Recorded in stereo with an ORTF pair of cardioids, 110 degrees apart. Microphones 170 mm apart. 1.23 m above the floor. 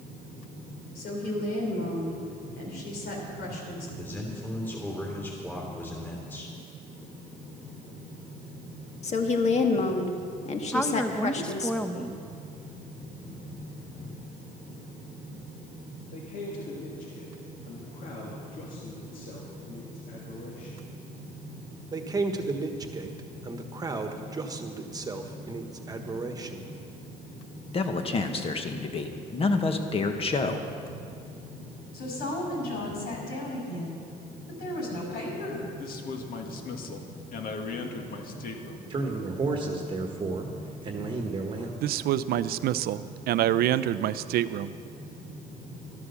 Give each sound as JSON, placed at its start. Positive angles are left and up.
{"t": 0.9, "sound": "a woman speaking", "azimuth_deg": 65, "distance_m": 4.0}
{"t": 4.0, "sound": "a man speaking", "azimuth_deg": 10, "distance_m": 3.0}
{"t": 9.0, "sound": "a woman speaking", "azimuth_deg": 40, "distance_m": 1.7}
{"t": 10.7, "sound": "a woman speaking", "azimuth_deg": 5, "distance_m": 1.1}
{"t": 16.1, "sound": "a man speaking", "azimuth_deg": 55, "distance_m": 3.0}
{"t": 21.9, "sound": "a man speaking", "azimuth_deg": -25, "distance_m": 1.5}
{"t": 27.7, "sound": "a man speaking", "azimuth_deg": 35, "distance_m": 1.5}
{"t": 31.9, "sound": "a woman speaking", "azimuth_deg": 65, "distance_m": 6.0}
{"t": 35.8, "sound": "a man speaking", "azimuth_deg": 60, "distance_m": 2.0}
{"t": 38.9, "sound": "a man speaking", "azimuth_deg": -30, "distance_m": 1.3}
{"t": 41.8, "sound": "a man speaking", "azimuth_deg": -65, "distance_m": 0.5}